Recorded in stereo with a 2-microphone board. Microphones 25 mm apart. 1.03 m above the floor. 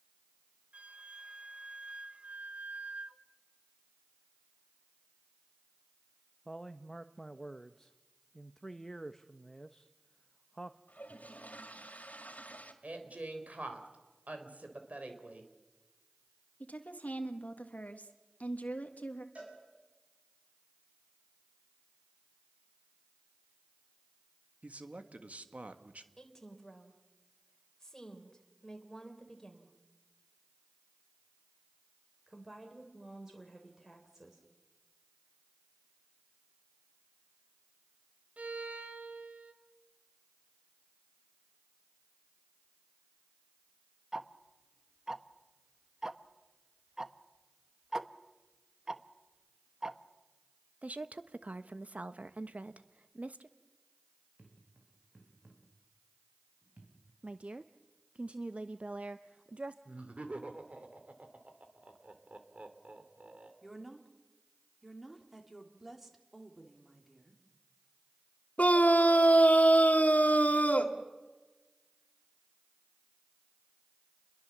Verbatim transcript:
Polly, mark my words. In three years from this, I'll... Aunt Jane coughed unsympathetically. She took his hand in both of hers and drew it to her. He selected a spot which... eighteenth row. Seamed. Make one at the beginning. Combined with loans were heavy taxes. Fisher took the card from the salver and read, Mister My dear, continued Lady Belair, address... You're not... You're not at your blessed Albany, my dear.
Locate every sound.
0.7 s a flute: 55° right (ahead or behind), 1.2 m
6.5 s a man speaking: 10° left (ahead or behind), 0.8 m
10.9 s a toilet flushing: 80° left, 2.5 m
12.8 s a woman speaking: 70° right (ahead or behind), 3.5 m
16.6 s a woman speaking: 65° left (ahead or behind), 1.6 m
19.4 s a cowbell: 55° right (ahead or behind), 7.5 m
24.6 s a man speaking: 65° right (ahead or behind), 1.5 m
26.2 s a woman speaking: 15° left (ahead or behind), 4 m
32.3 s a woman speaking: 15° right (ahead or behind), 3.5 m
38.4 s a violin: 65° right (ahead or behind), 2 m
44.1 s ticking: 25° right (ahead or behind), 1.0 m
50.8 s a woman speaking: 65° right (ahead or behind), 1.1 m
54.4 s footsteps: 80° right, 6 m; by 57.1 s 75° right (ahead or behind), 4.5 m
57.2 s a woman speaking: 50° right (ahead or behind), 0.7 m
59.9 s laughter: 55° right (ahead or behind), 3 m
63.6 s a woman speaking: 10° right (ahead or behind), 3 m
68.6 s a scream: 70° left (ahead or behind), 1.9 m